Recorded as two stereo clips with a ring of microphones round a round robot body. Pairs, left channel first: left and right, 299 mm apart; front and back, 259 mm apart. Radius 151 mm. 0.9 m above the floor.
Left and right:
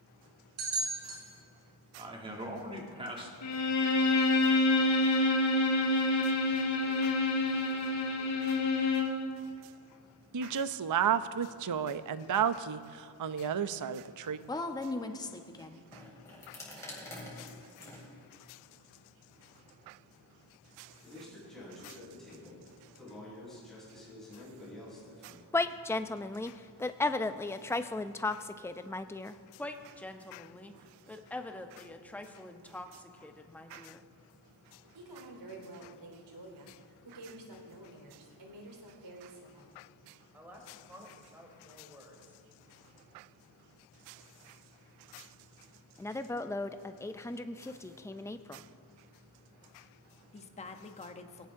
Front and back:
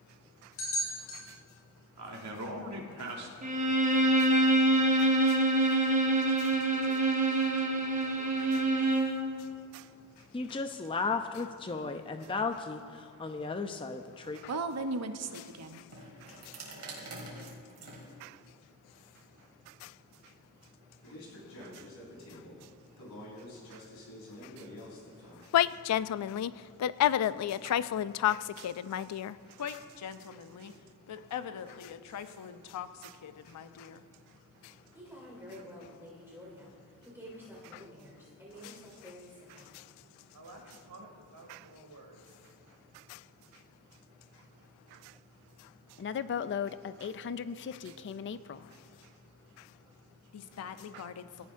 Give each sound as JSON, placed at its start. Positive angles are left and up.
{"t": 0.6, "sound": "a bell", "azimuth_deg": -50, "distance_m": 6.0}
{"t": 2.0, "sound": "a man speaking", "azimuth_deg": -160, "distance_m": 2.5}
{"t": 3.4, "sound": "a violin", "azimuth_deg": 120, "distance_m": 4.0}
{"t": 10.3, "sound": "a woman speaking", "azimuth_deg": -70, "distance_m": 0.7}
{"t": 14.5, "sound": "a woman speaking", "azimuth_deg": 165, "distance_m": 1.1}
{"t": 15.9, "sound": "dripping", "azimuth_deg": 170, "distance_m": 4.0}
{"t": 21.0, "sound": "a man speaking", "azimuth_deg": 0, "distance_m": 8.0}
{"t": 25.5, "sound": "a woman speaking", "azimuth_deg": 10, "distance_m": 0.5}
{"t": 29.6, "sound": "a woman speaking", "azimuth_deg": 5, "distance_m": 1.0}
{"t": 35.0, "sound": "a woman speaking", "azimuth_deg": -95, "distance_m": 3.5}
{"t": 40.3, "sound": "a woman speaking", "azimuth_deg": -175, "distance_m": 3.5}
{"t": 46.0, "sound": "a woman speaking", "azimuth_deg": 10, "distance_m": 0.6}
{"t": 50.3, "sound": "a woman speaking", "azimuth_deg": 20, "distance_m": 1.0}